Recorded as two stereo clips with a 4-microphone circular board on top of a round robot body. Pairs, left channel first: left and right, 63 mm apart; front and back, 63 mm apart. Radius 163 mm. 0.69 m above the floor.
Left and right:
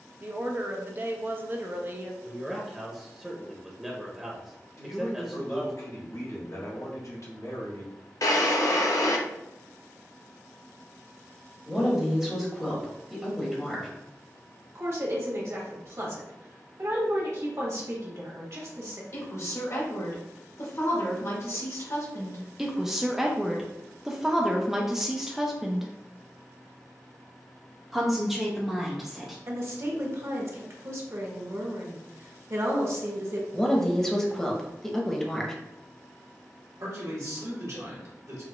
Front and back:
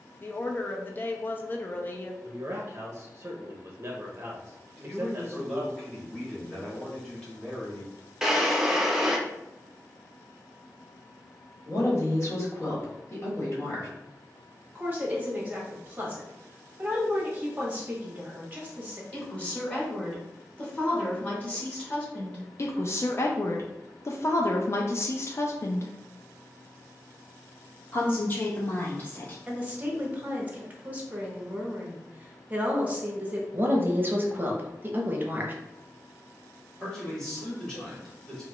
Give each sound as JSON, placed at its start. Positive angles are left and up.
{"t": 0.2, "sound": "a woman speaking", "azimuth_deg": -45, "distance_m": 0.7}
{"t": 2.2, "sound": "a man speaking", "azimuth_deg": -165, "distance_m": 0.8}
{"t": 4.8, "sound": "a man speaking", "azimuth_deg": 75, "distance_m": 1.7}
{"t": 8.2, "sound": "a drawer", "azimuth_deg": 100, "distance_m": 0.6}
{"t": 11.7, "sound": "a woman speaking", "azimuth_deg": -5, "distance_m": 1.3}
{"t": 14.8, "sound": "a woman speaking", "azimuth_deg": -115, "distance_m": 1.5}
{"t": 19.1, "sound": "a woman speaking", "azimuth_deg": 65, "distance_m": 1.9}
{"t": 22.6, "sound": "a woman speaking", "azimuth_deg": -10, "distance_m": 0.6}
{"t": 27.9, "sound": "a woman speaking", "azimuth_deg": -5, "distance_m": 0.9}
{"t": 29.5, "sound": "a woman speaking", "azimuth_deg": -120, "distance_m": 1.0}
{"t": 33.5, "sound": "a woman speaking", "azimuth_deg": 165, "distance_m": 0.9}
{"t": 36.8, "sound": "a man speaking", "azimuth_deg": -80, "distance_m": 1.8}